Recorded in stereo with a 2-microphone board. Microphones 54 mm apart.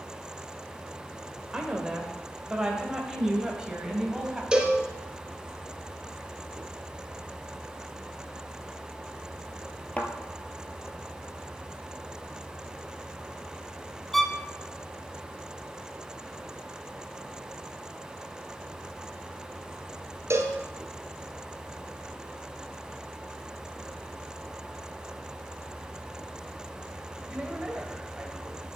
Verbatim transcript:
I know that, but I cannot commute up here in the old house.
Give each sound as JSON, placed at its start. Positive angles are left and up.
{"t": 1.5, "sound": "a woman speaking", "side_deg": -15, "distance_m": 1.4}
{"t": 4.5, "sound": "a cowbell", "side_deg": -15, "distance_m": 3.0}
{"t": 10.0, "sound": "a thud", "side_deg": 25, "distance_m": 1.4}
{"t": 14.1, "sound": "a violin", "side_deg": 5, "distance_m": 0.5}
{"t": 20.3, "sound": "a cowbell", "side_deg": -60, "distance_m": 1.2}
{"t": 27.3, "sound": "a man speaking", "side_deg": -20, "distance_m": 1.4}